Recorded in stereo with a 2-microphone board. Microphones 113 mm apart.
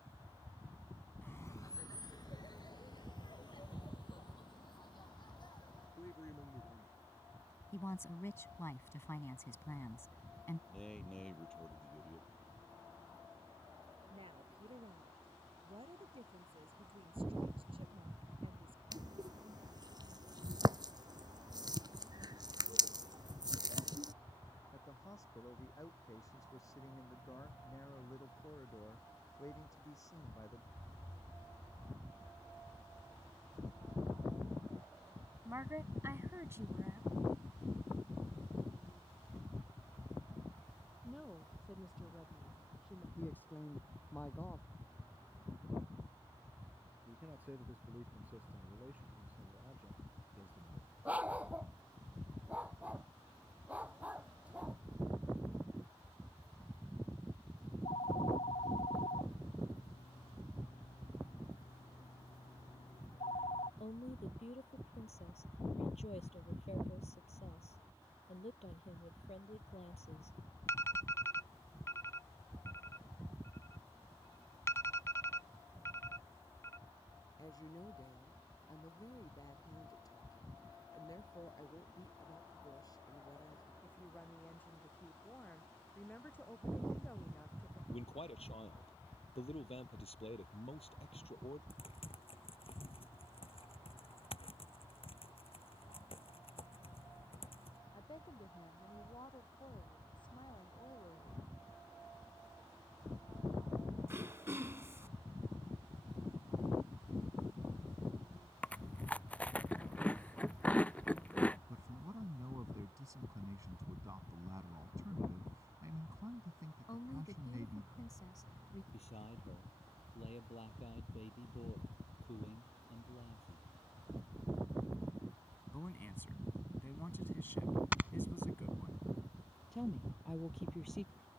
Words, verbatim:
He wants a rich wife to finance his plans, and... Nay, nay, retorted the idiot. Now, Peter, what are the differences between Strange Chipmunk and his cousins? At the hospital, the outpatients were sitting in the dark, narrow little corridor, waiting to be seen by the... Margaret, I heard you were out. No, said Mister Redmond. He exclaimed, my God. We cannot say that this belief consists in a relation to a single object. Only the beautiful princess rejoiced over Pharaoh's success and looked on him with friendly glances. As you know, Dad, I'm a very bad hand at talking, and therefore I won't beat about the bush in what I... If you run the engine to keep warm, remember to open the window enough to... When quite a child, the little vamp had displayed a most extraordinary... I beckoned to him when he waddled forward, smiling airily. Disinclination to adopt the latter alternative, I am inclined to think that only the beautiful princess. Beside her lay a black-eyed baby boy, cooing and laughing. Owen answered. They wanted his ship. His was a good one. Tell me, I will keep your secret.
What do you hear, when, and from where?
1.2 s laughter: 20° left (ahead or behind); by 5.9 s 45° left (ahead or behind)
6.0 s a man speaking: 25° left (ahead or behind)
7.7 s a woman speaking: 25° left (ahead or behind)
10.7 s a man speaking: 10° left (ahead or behind)
14.1 s a woman speaking: 55° right (ahead or behind)
18.9 s crushing: 35° right (ahead or behind)
24.7 s a man speaking: 30° left (ahead or behind)
30.8 s an explosion: 30° right (ahead or behind)
35.5 s a woman speaking: 25° right (ahead or behind)
41.0 s a woman speaking: centre (ahead or behind)
43.2 s a man speaking: 15° left (ahead or behind)
47.0 s a man speaking: 15° right (ahead or behind)
51.0 s a dog barking: 15° right (ahead or behind)
57.7 s a phone ringing: 80° left
63.8 s a woman speaking: 70° left (ahead or behind)
70.7 s an alarm: 25° left (ahead or behind)
77.4 s a woman speaking: 35° left (ahead or behind)
83.8 s a woman speaking: 15° left (ahead or behind)
87.9 s a man speaking: 65° left (ahead or behind)
91.7 s typing on a keyboard: 55° left (ahead or behind)
97.9 s a woman speaking: 45° left (ahead or behind)
104.1 s throat clearing: 25° right (ahead or behind)
108.6 s chewing: 10° left (ahead or behind)
111.7 s a man speaking: 30° right (ahead or behind)
116.9 s a woman speaking: 35° left (ahead or behind)
118.9 s a man speaking: 70° left (ahead or behind)
125.7 s a man speaking: 20° left (ahead or behind)
127.9 s snoring: 15° right (ahead or behind)
129.7 s a woman speaking: 5° left (ahead or behind)